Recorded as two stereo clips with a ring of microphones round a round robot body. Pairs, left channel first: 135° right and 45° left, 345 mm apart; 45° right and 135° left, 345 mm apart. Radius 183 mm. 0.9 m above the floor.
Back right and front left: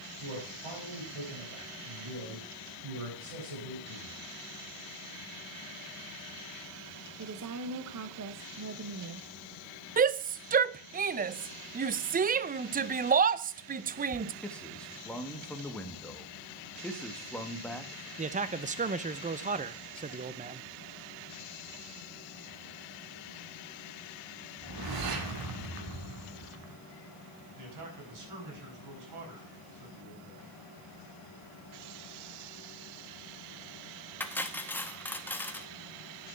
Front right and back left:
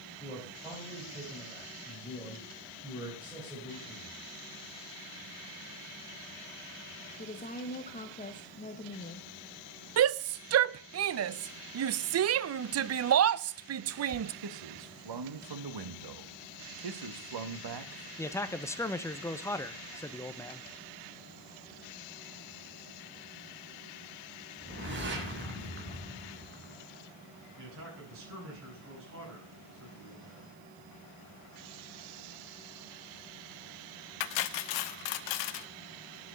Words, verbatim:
You are finally taken aback. You are, you are excessively angry. You desire no conquest, no dominion. Mister Penis, you seem to be lost between kisses flung from the window. Kisses flung back. The attack of the skirmishers grows hotter, said the old man. The attack of the skirmishers grows hotter, said the old man.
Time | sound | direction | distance
0.2 | a man speaking | 50° left | 5 m
7.2 | a woman speaking | 20° left | 1.2 m
10.0 | a shout | 105° left | 0.5 m
14.4 | a man speaking | 140° left | 1.5 m
18.2 | a man speaking | 25° left | 0.7 m
24.6 | a whoosh | 75° left | 2.5 m
27.6 | a man speaking | 80° left | 6 m
34.2 | cutlery clinking | 50° right | 0.8 m